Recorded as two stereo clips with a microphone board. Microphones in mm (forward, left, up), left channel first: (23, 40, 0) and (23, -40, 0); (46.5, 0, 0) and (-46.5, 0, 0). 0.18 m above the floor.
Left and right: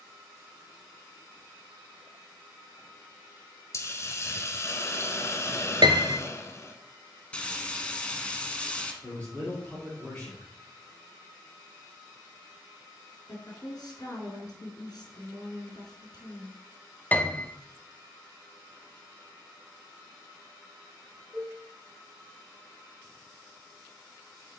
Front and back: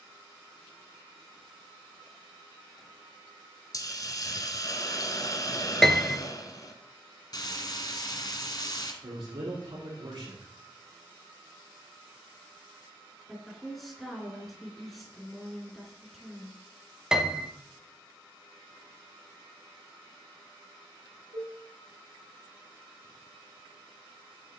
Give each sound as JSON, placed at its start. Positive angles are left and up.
{"t": 3.7, "sound": "a hiss", "azimuth_deg": 40, "distance_m": 0.8}
{"t": 5.8, "sound": "a piano", "azimuth_deg": -85, "distance_m": 0.6}
{"t": 7.3, "sound": "frying", "azimuth_deg": 20, "distance_m": 1.1}
{"t": 9.0, "sound": "a man speaking", "azimuth_deg": 160, "distance_m": 4.5}
{"t": 13.3, "sound": "a woman speaking", "azimuth_deg": 90, "distance_m": 2.5}
{"t": 17.1, "sound": "a piano", "azimuth_deg": 110, "distance_m": 0.8}
{"t": 21.3, "sound": "dishes clattering", "azimuth_deg": 170, "distance_m": 4.5}